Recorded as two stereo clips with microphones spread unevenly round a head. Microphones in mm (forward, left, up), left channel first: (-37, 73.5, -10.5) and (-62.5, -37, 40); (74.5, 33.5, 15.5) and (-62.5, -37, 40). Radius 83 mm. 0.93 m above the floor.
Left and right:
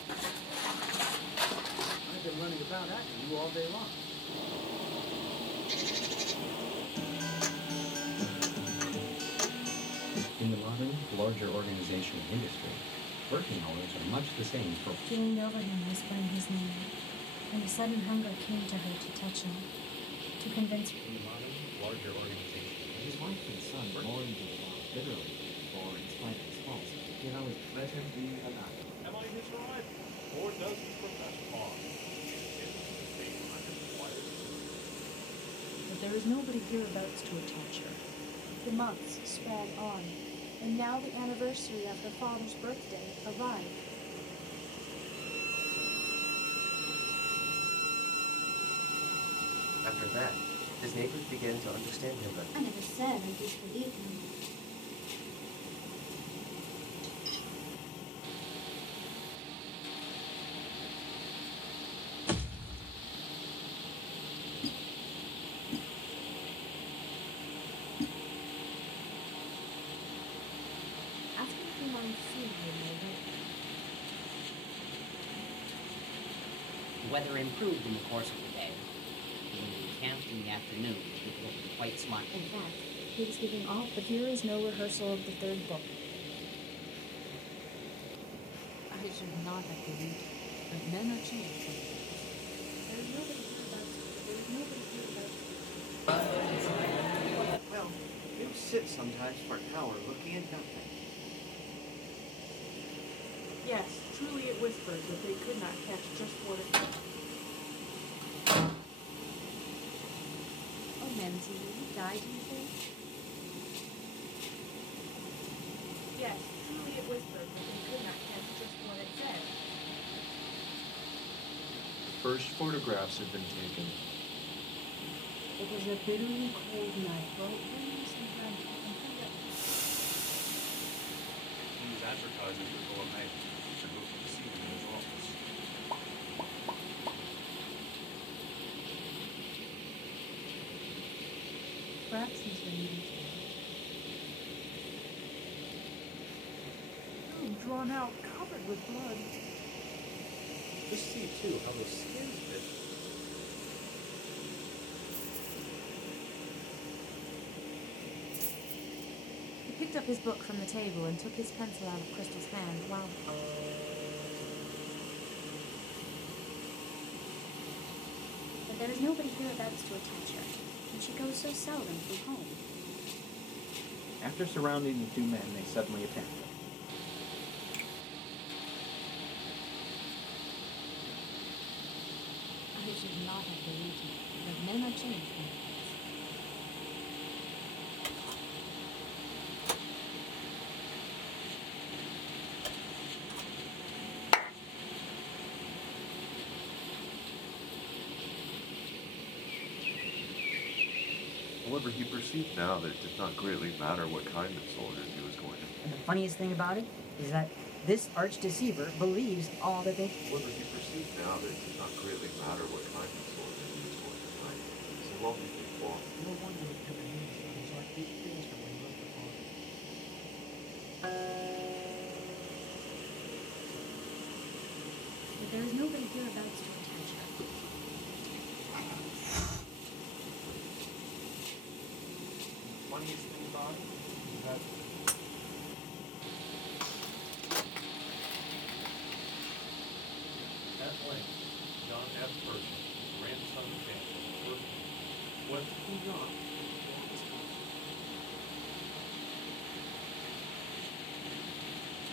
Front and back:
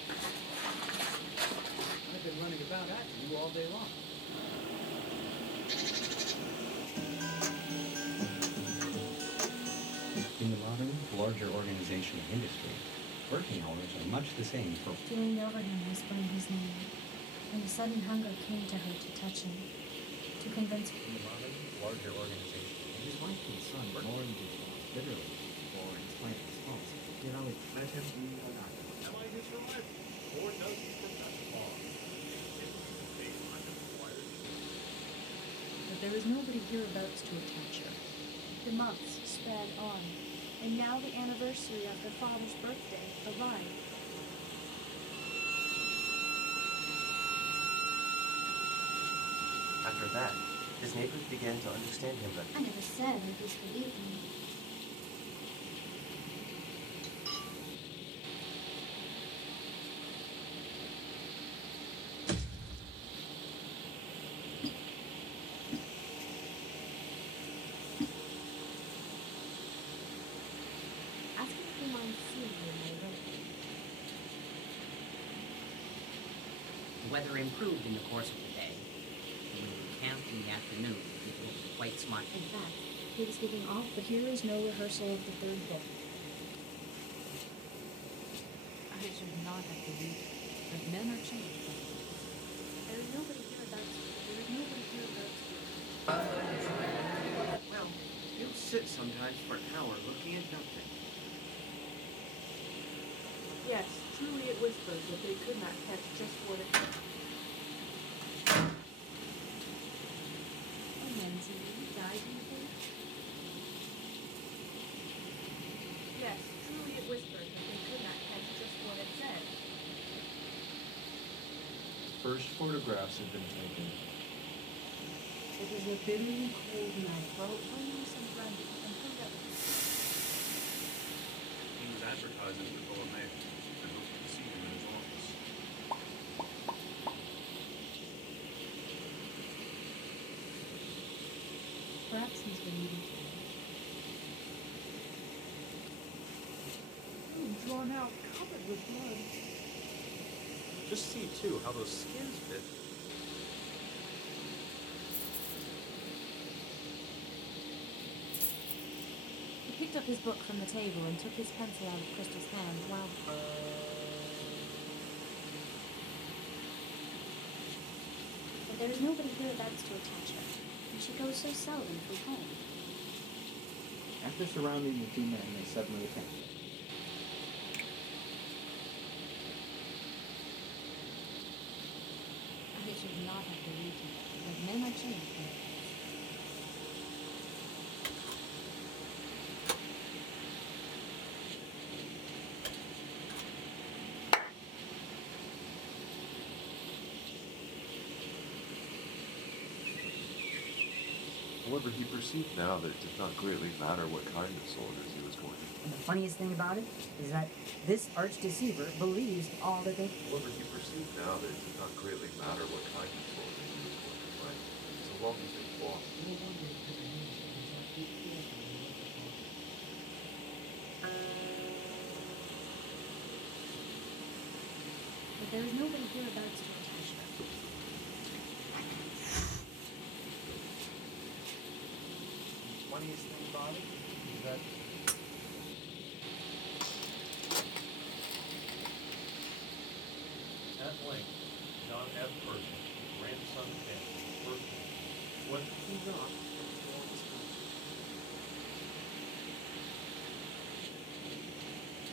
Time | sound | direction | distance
0.1 | footsteps | 50° left | 1.0 m
2.1 | a man speaking | 45° left | 0.8 m
4.2 | a bird | 130° right | 1.1 m
7.0 | a guitar | 130° left | 1.1 m
10.4 | a man speaking | 135° right | 1.1 m
15.1 | a woman speaking | 90° left | 1.0 m
21.0 | a man speaking | 85° right | 1.7 m
23.0 | a man speaking | 145° right | 1.5 m
27.7 | a man speaking | 120° right | 2 m
29.0 | a man speaking | 135° right | 1.4 m
35.9 | a woman speaking | 65° left | 0.5 m
38.6 | a woman speaking | 175° right | 1.1 m
45.1 | a violin | 110° right | 1.6 m
49.8 | a man speaking | 75° right | 1.6 m
52.5 | a woman speaking | 120° right | 1.8 m
57.0 | cutlery clinking | 75° right | 1.7 m
62.3 | a pop | 175° right | 1.1 m
64.6 | a squeak | 115° left | 1.3 m
71.4 | a woman speaking | 120° right | 1.1 m
77.0 | a man speaking | 145° right | 1.0 m
82.3 | a woman speaking | 135° right | 1.5 m
84.0 | a woman speaking | 175° left | 0.6 m
88.9 | a woman speaking | 115° left | 0.6 m
92.8 | a woman speaking | 55° right | 0.8 m
94.1 | a woman speaking | 65° right | 1.6 m
96.1 | a dropped coin | 120° left | 0.5 m
97.7 | a man speaking | 125° right | 1.4 m
103.6 | a woman speaking | 80° left | 1.0 m
106.7 | a door slam | 145° right | 0.6 m
111.0 | a woman speaking | 150° left | 1.0 m
116.2 | a woman speaking | 125° right | 2.0 m
122.1 | a man speaking | 160° left | 0.9 m
125.6 | a woman speaking | 165° right | 1.1 m
127.4 | a woman speaking | 80° right | 0.8 m
129.5 | frying | 115° right | 1.9 m
131.8 | a man speaking | 125° right | 1.7 m
135.9 | a pop | 60° right | 0.5 m
142.1 | a woman speaking | 5° left | 0.8 m
147.3 | a woman speaking | 165° left | 0.7 m
150.9 | a man speaking | 60° right | 0.7 m
155.1 | keys jangling | 50° right | 0.6 m
159.7 | a woman speaking | 65° left | 0.6 m
163.2 | a guitar | 115° right | 1.1 m
168.7 | a woman speaking | 70° left | 0.9 m
174.2 | a man speaking | 140° left | 0.6 m
177.7 | a finger snap | 160° right | 0.7 m
182.8 | a woman speaking | 80° left | 0.5 m
188.0 | a camera shutter | 130° right | 1.6 m
194.3 | a clap | 75° left | 0.9 m
199.5 | a bird | 170° left | 0.9 m
201.7 | a man speaking | 50° left | 0.6 m
205.8 | a man speaking | 130° left | 0.7 m
210.2 | a man speaking | 95° right | 1.7 m
216.2 | a man speaking | 155° left | 1.4 m
221.0 | a guitar | 150° right | 0.7 m
225.4 | a woman speaking | 95° right | 1.1 m
227.4 | a hiss | 130° right | 1.8 m
232.6 | a man speaking | 80° right | 1.6 m
235.1 | breaking glass | 145° right | 0.9 m
236.8 | a crack | 40° left | 0.8 m
240.8 | a man speaking | 80° right | 1.8 m
245.9 | a woman speaking | 110° right | 1.7 m